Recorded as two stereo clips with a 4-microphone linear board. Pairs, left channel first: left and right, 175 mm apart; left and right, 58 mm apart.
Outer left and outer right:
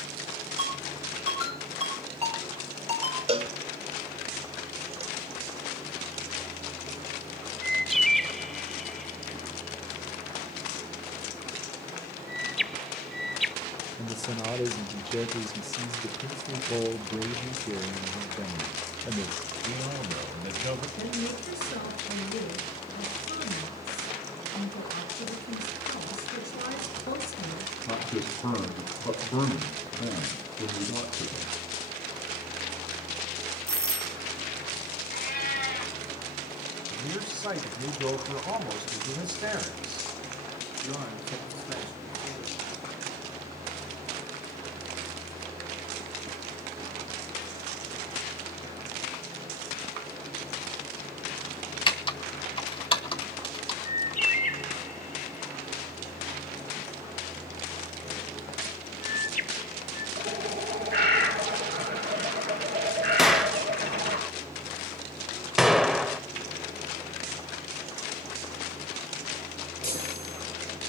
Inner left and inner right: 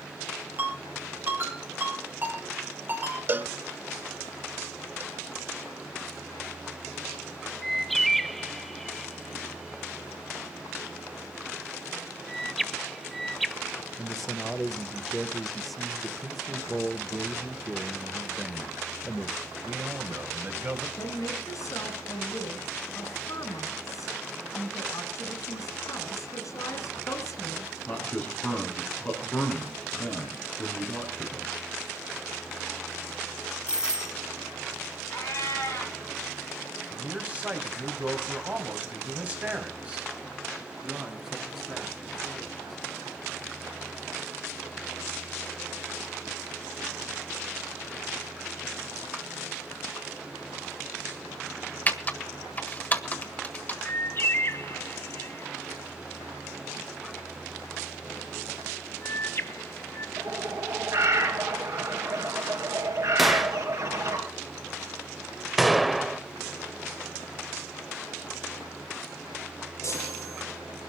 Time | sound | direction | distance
0.6 | a ringtone | 35° right (ahead or behind) | 5.5 m
3.3 | a cowbell | 35° right (ahead or behind) | 0.6 m
7.6 | a bird | centre (ahead or behind) | 0.5 m
14.0 | a man speaking | centre (ahead or behind) | 0.9 m
19.6 | a man speaking | 40° right (ahead or behind) | 2 m
21.0 | a woman speaking | 75° left (ahead or behind) | 3.5 m
27.9 | a man speaking | 25° left (ahead or behind) | 4.5 m
33.7 | a doorbell | 15° right (ahead or behind) | 1.5 m
35.1 | a cat meowing | 55° left (ahead or behind) | 7.5 m
36.9 | a man speaking | 25° right (ahead or behind) | 2.5 m
40.8 | a man speaking | 10° right (ahead or behind) | 5.5 m
51.9 | typing on a keyboard | 30° left (ahead or behind) | 1.5 m
53.9 | a bird | 50° left (ahead or behind) | 0.9 m
60.2 | a bird | 70° right (ahead or behind) | 3.5 m
63.2 | a gunshot | centre (ahead or behind) | 0.8 m
69.8 | a chime | 60° left (ahead or behind) | 6.5 m